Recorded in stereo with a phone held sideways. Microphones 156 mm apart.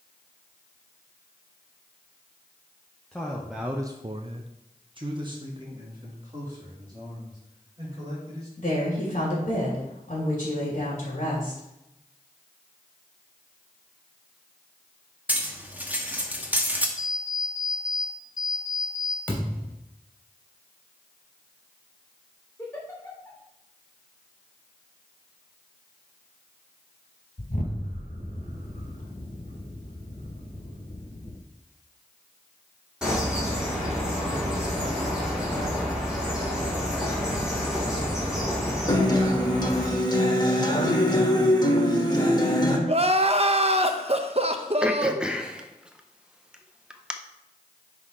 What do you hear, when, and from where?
3.1 s a man speaking: 5° left (ahead or behind), 1.1 m; by 8.5 s 25° right (ahead or behind), 5 m
8.6 s a woman speaking: 50° left (ahead or behind), 2.5 m
15.3 s cutlery clinking: 10° right (ahead or behind), 1.0 m
17.0 s an alarm clock: 60° left (ahead or behind), 1.3 m
19.3 s a thud: 10° left (ahead or behind), 3 m
22.6 s a giggle: 15° left (ahead or behind), 3 m
27.4 s an explosion: 55° left (ahead or behind), 2.0 m
33.0 s a bird: 5° right (ahead or behind), 4.5 m
38.9 s a guitar: 30° left (ahead or behind), 1.1 m
42.9 s crying: 45° right (ahead or behind), 0.6 m
44.8 s throat clearing: 5° right (ahead or behind), 0.6 m